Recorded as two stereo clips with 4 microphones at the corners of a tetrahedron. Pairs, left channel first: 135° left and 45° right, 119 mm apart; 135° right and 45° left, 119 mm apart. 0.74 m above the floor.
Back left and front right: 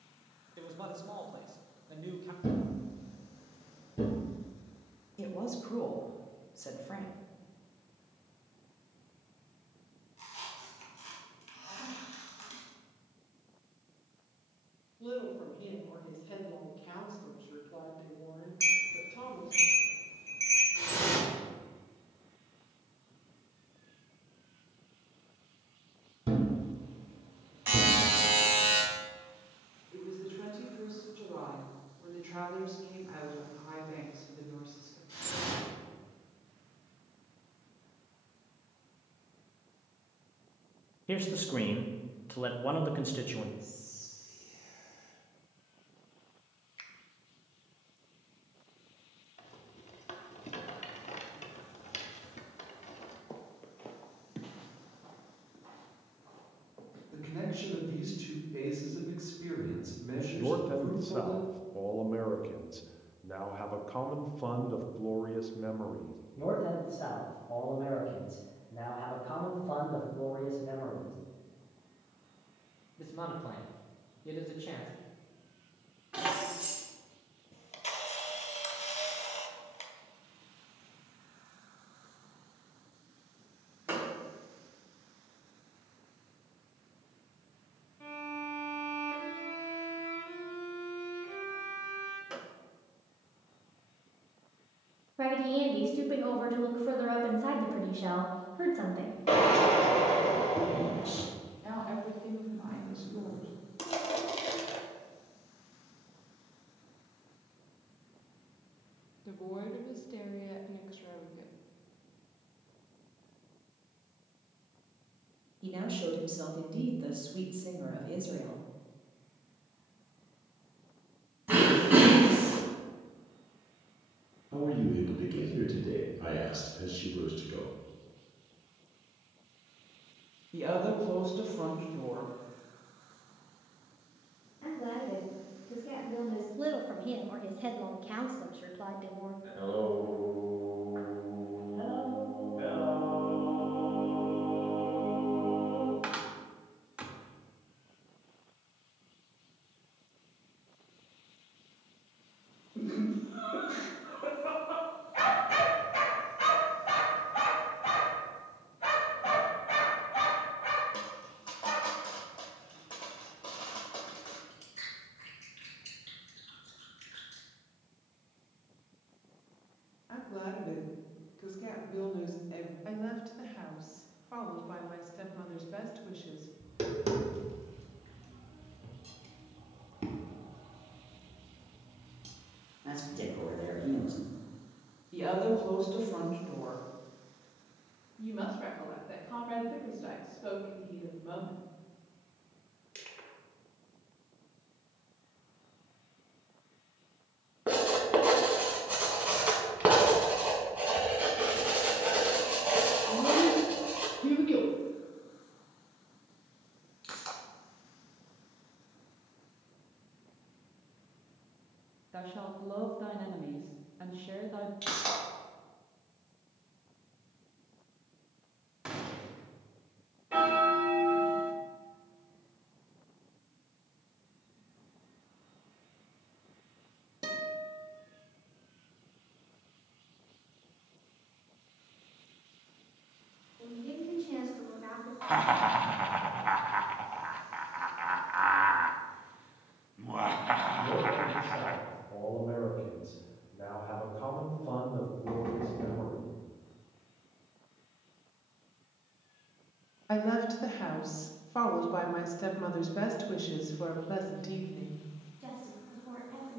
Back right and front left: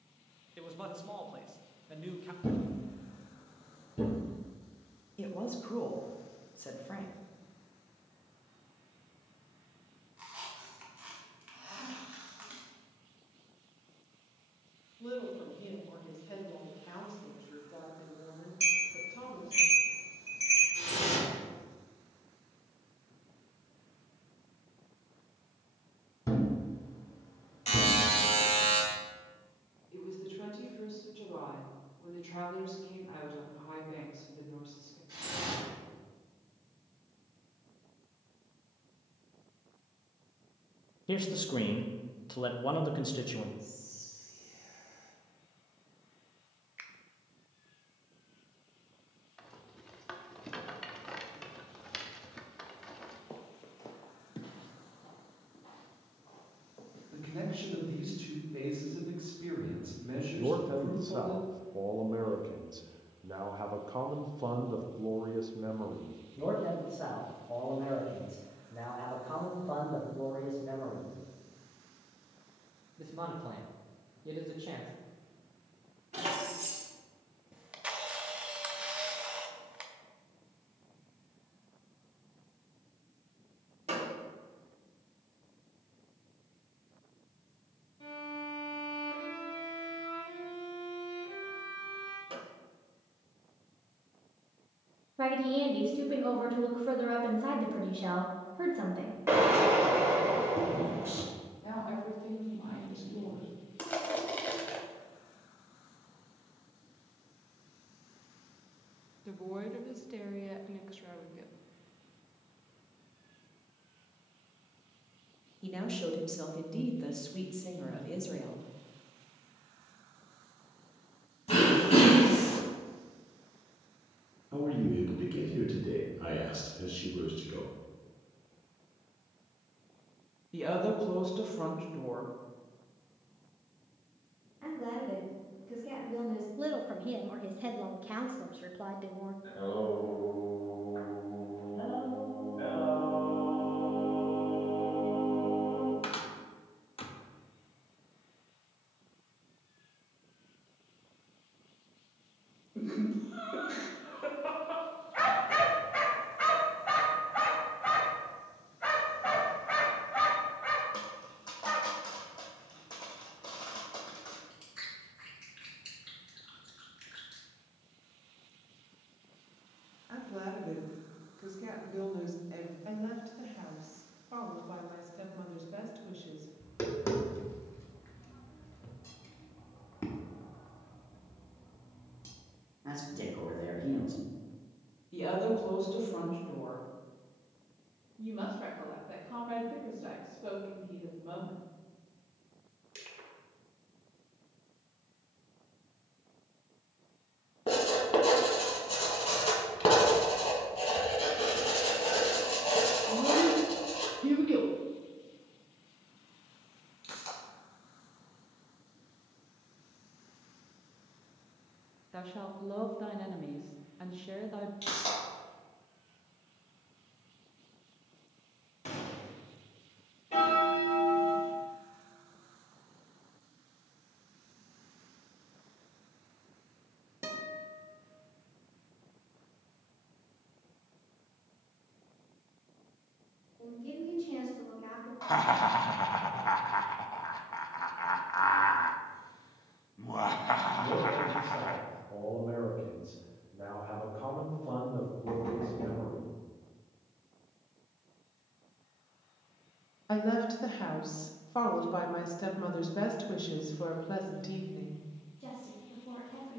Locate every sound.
0.6 s a man speaking: 35° right, 0.7 m
2.4 s a thud: 170° right, 2.5 m
5.2 s a woman speaking: 165° left, 0.8 m
10.2 s a squeak: 120° left, 1.4 m
15.0 s a woman speaking: 170° left, 1.3 m
18.6 s a bell: 160° right, 1.6 m
20.8 s dripping: 155° right, 0.9 m
26.3 s a thud: 80° right, 1.3 m
27.7 s a buzzer: 115° right, 1.9 m
29.9 s a woman speaking: 120° right, 2.5 m
35.1 s dripping: 95° left, 2.5 m
41.1 s a man speaking: 160° right, 0.5 m
43.6 s whispering: 175° left, 2.5 m
46.8 s a finger snap: 115° left, 0.5 m
49.4 s a rattle: 140° left, 0.5 m
53.3 s footsteps: 160° left, 0.8 m; by 57.0 s 105° right, 2 m
57.1 s a man speaking: 10° left, 1.7 m
60.4 s a man speaking: 45° left, 0.5 m
66.3 s a man speaking: 160° left, 1.8 m
73.0 s a man speaking: 80° left, 0.6 m
76.1 s keys jangling: 35° left, 1.4 m
77.5 s a camera shutter: 125° left, 0.6 m
83.9 s a gunshot: 25° left, 0.9 m
88.0 s a violin: 165° right, 1.5 m
92.3 s a gunshot: 35° left, 0.5 m
95.2 s a woman speaking: 5° left, 0.9 m
99.3 s a drill: 115° left, 1.3 m
101.6 s a woman speaking: 125° right, 2 m
103.8 s crushing: 155° left, 0.9 m
109.2 s a woman speaking: 130° left, 0.6 m
115.6 s a woman speaking: 50° right, 1.0 m
121.5 s throat clearing: 120° right, 1.3 m
124.5 s a man speaking: 15° right, 1.8 m
130.5 s a woman speaking: 35° right, 0.8 m
134.6 s a woman speaking: 130° left, 1.4 m
136.6 s a woman speaking: 5° right, 0.5 m
139.4 s singing: 100° right, 1.8 m
146.0 s a cupboard door: 120° right, 0.6 m
152.8 s laughter: 145° left, 1.2 m
155.1 s a dog barking: 145° left, 1.0 m
160.9 s a dropped coin: straight behind, 1.8 m
164.5 s chewing: 125° left, 2.5 m
170.1 s a woman speaking: 100° left, 1.1 m
172.8 s a woman speaking: 40° left, 1.0 m
176.6 s tapping: 70° right, 0.9 m
182.8 s a man speaking: 10° right, 1.5 m
185.1 s a woman speaking: 125° right, 1.9 m
188.2 s a woman speaking: 60° left, 1.4 m
192.9 s crushing: 60° left, 1.4 m
197.7 s writing: 120° right, 1.1 m
203.1 s a child speaking: 95° left, 0.8 m
207.0 s a pop: 140° right, 2 m
212.1 s a woman speaking: 30° right, 0.6 m
214.8 s a pop: 145° right, 2 m
218.8 s a gunshot: 125° right, 0.7 m
220.3 s a bell: 120° right, 0.8 m
227.2 s a guitar: 15° right, 0.8 m
233.6 s a woman speaking: 125° right, 2.5 m
235.2 s laughter: 110° right, 0.6 m
240.8 s a man speaking: 100° left, 1.7 m
245.3 s knocking: 125° right, 1.6 m
250.1 s a woman speaking: 175° right, 0.8 m
255.4 s a woman speaking: 115° right, 1.8 m